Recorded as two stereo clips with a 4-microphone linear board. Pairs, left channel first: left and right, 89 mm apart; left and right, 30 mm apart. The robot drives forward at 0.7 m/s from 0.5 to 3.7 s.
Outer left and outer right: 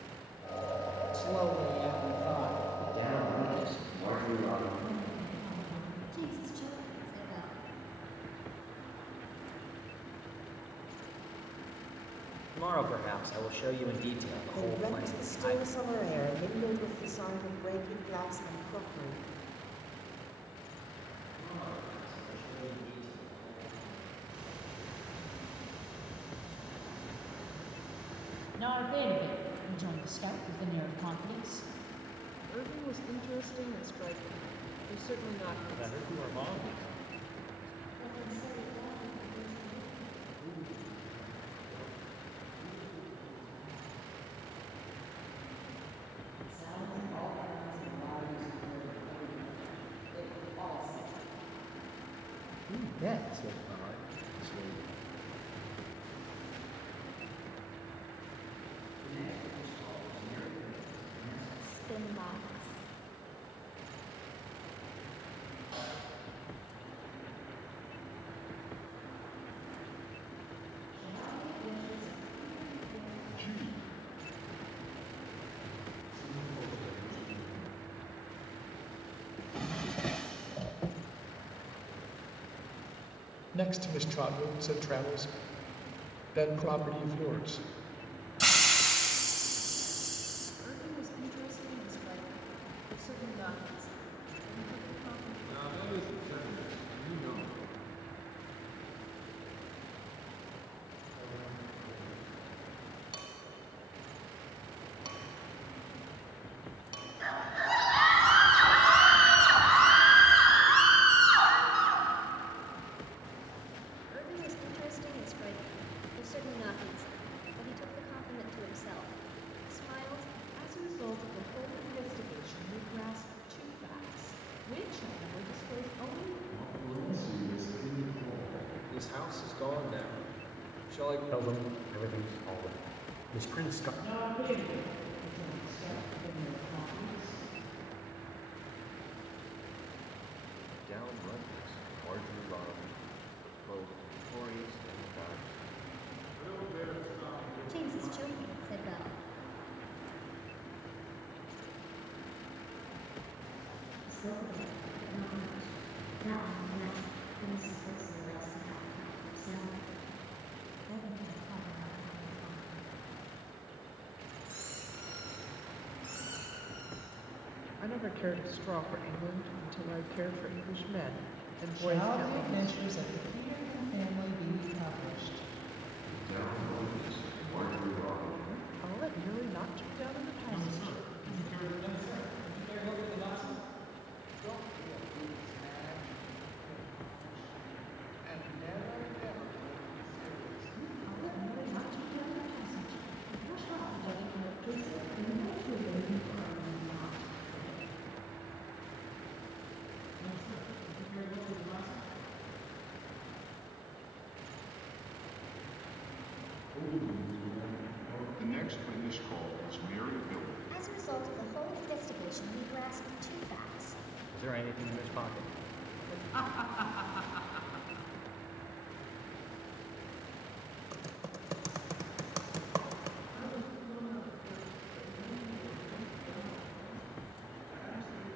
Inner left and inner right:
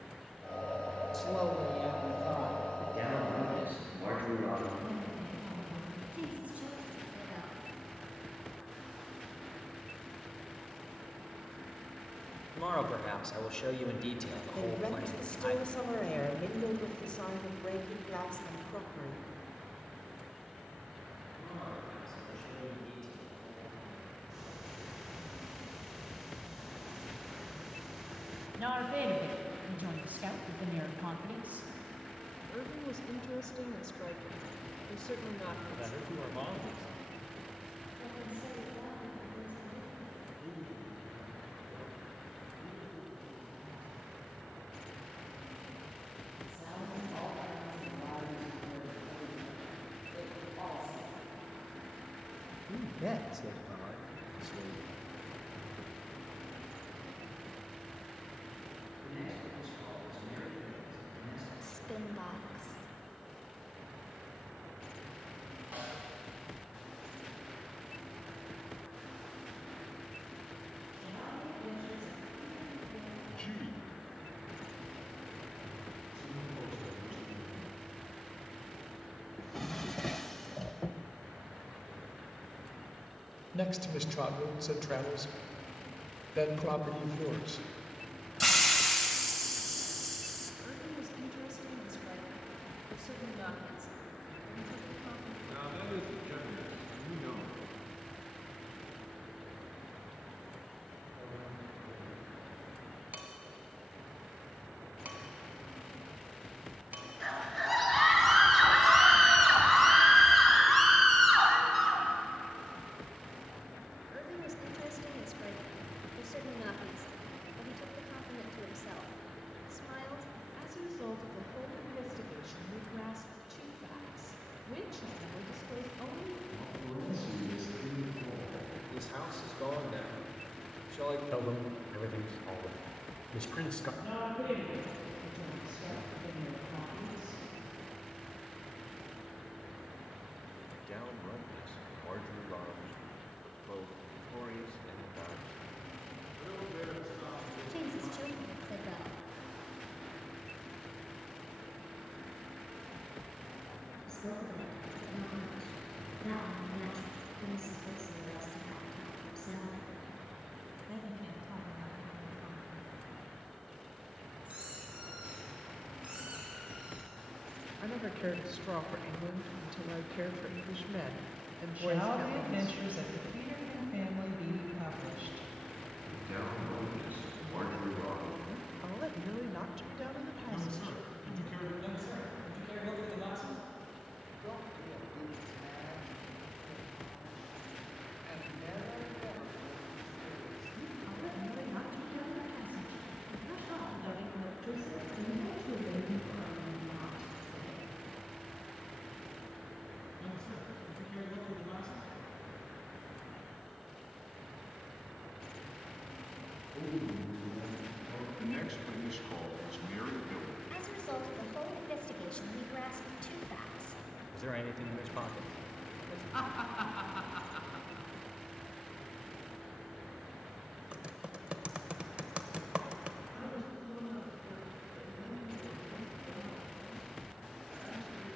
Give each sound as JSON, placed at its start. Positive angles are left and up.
{"t": 1.1, "sound": "a woman speaking", "side_deg": 10, "distance_m": 1.4}
{"t": 2.8, "sound": "a man speaking", "side_deg": -75, "distance_m": 5.5}
{"t": 4.8, "sound": "a woman speaking", "side_deg": -30, "distance_m": 3.5}
{"t": 6.1, "sound": "a woman speaking", "side_deg": -45, "distance_m": 3.5}
{"t": 12.6, "sound": "a man speaking", "side_deg": 25, "distance_m": 1.0}
{"t": 14.6, "sound": "a woman speaking", "side_deg": 35, "distance_m": 1.2}
{"t": 21.4, "sound": "a man speaking", "side_deg": 10, "distance_m": 6.5}
{"t": 24.3, "sound": "ticking", "side_deg": -10, "distance_m": 1.3}
{"t": 28.6, "sound": "a woman speaking", "side_deg": -60, "distance_m": 1.9}
{"t": 32.5, "sound": "a woman speaking", "side_deg": 15, "distance_m": 0.8}
{"t": 35.7, "sound": "a man speaking", "side_deg": -15, "distance_m": 1.2}
{"t": 38.0, "sound": "a woman speaking", "side_deg": -55, "distance_m": 5.0}
{"t": 40.4, "sound": "a man speaking", "side_deg": -65, "distance_m": 4.0}
{"t": 46.5, "sound": "a woman speaking", "side_deg": -20, "distance_m": 6.5}
{"t": 52.7, "sound": "a man speaking", "side_deg": -15, "distance_m": 1.1}
{"t": 59.0, "sound": "a man speaking", "side_deg": -20, "distance_m": 5.0}
{"t": 61.6, "sound": "a woman speaking", "side_deg": 20, "distance_m": 1.0}
{"t": 65.7, "sound": "a snare drum", "side_deg": -65, "distance_m": 3.5}
{"t": 70.9, "sound": "a woman speaking", "side_deg": -75, "distance_m": 4.5}
{"t": 73.3, "sound": "a man speaking", "side_deg": 25, "distance_m": 0.9}
{"t": 76.1, "sound": "a man speaking", "side_deg": -35, "distance_m": 6.5}
{"t": 79.4, "sound": "a drawer", "side_deg": 10, "distance_m": 0.5}
{"t": 83.5, "sound": "a man speaking", "side_deg": 5, "distance_m": 1.0}
{"t": 88.4, "sound": "a hiss", "side_deg": 5, "distance_m": 1.1}
{"t": 90.6, "sound": "a woman speaking", "side_deg": -25, "distance_m": 2.0}
{"t": 95.5, "sound": "a man speaking", "side_deg": -50, "distance_m": 2.5}
{"t": 101.2, "sound": "a man speaking", "side_deg": -75, "distance_m": 6.0}
{"t": 103.1, "sound": "dishes clattering", "side_deg": -60, "distance_m": 2.0}
{"t": 107.2, "sound": "a scream", "side_deg": -5, "distance_m": 4.0}
{"t": 114.1, "sound": "a woman speaking", "side_deg": -5, "distance_m": 0.9}
{"t": 120.6, "sound": "a woman speaking", "side_deg": -5, "distance_m": 1.2}
{"t": 126.5, "sound": "a man speaking", "side_deg": -25, "distance_m": 3.5}
{"t": 128.9, "sound": "a man speaking", "side_deg": -5, "distance_m": 1.2}
{"t": 131.3, "sound": "a man speaking", "side_deg": 30, "distance_m": 1.1}
{"t": 134.0, "sound": "a woman speaking", "side_deg": -25, "distance_m": 7.5}
{"t": 140.7, "sound": "a man speaking", "side_deg": 20, "distance_m": 0.8}
{"t": 146.4, "sound": "a man speaking", "side_deg": -15, "distance_m": 4.0}
{"t": 147.7, "sound": "a woman speaking", "side_deg": -5, "distance_m": 1.0}
{"t": 154.1, "sound": "a woman speaking", "side_deg": 15, "distance_m": 6.0}
{"t": 160.9, "sound": "a woman speaking", "side_deg": -35, "distance_m": 3.0}
{"t": 164.4, "sound": "a squeak", "side_deg": -35, "distance_m": 3.5}
{"t": 167.8, "sound": "a woman speaking", "side_deg": -25, "distance_m": 1.1}
{"t": 171.8, "sound": "a woman speaking", "side_deg": -45, "distance_m": 2.0}
{"t": 176.1, "sound": "a man speaking", "side_deg": -70, "distance_m": 4.0}
{"t": 178.5, "sound": "a woman speaking", "side_deg": -15, "distance_m": 1.0}
{"t": 180.5, "sound": "a man speaking", "side_deg": 20, "distance_m": 3.0}
{"t": 181.8, "sound": "a man speaking", "side_deg": -15, "distance_m": 8.0}
{"t": 184.4, "sound": "a woman speaking", "side_deg": 5, "distance_m": 1.7}
{"t": 190.8, "sound": "a woman speaking", "side_deg": -65, "distance_m": 3.5}
{"t": 194.6, "sound": "a woman speaking", "side_deg": -20, "distance_m": 5.0}
{"t": 200.2, "sound": "a man speaking", "side_deg": 25, "distance_m": 2.5}
{"t": 206.7, "sound": "a man speaking", "side_deg": 10, "distance_m": 5.0}
{"t": 208.4, "sound": "a man speaking", "side_deg": -10, "distance_m": 2.0}
{"t": 210.7, "sound": "a woman speaking", "side_deg": 40, "distance_m": 1.3}
{"t": 214.3, "sound": "a man speaking", "side_deg": 15, "distance_m": 0.9}
{"t": 216.3, "sound": "laughter", "side_deg": 20, "distance_m": 2.0}
{"t": 220.9, "sound": "typing on a keyboard", "side_deg": -40, "distance_m": 0.8}
{"t": 223.3, "sound": "a woman speaking", "side_deg": -10, "distance_m": 5.0}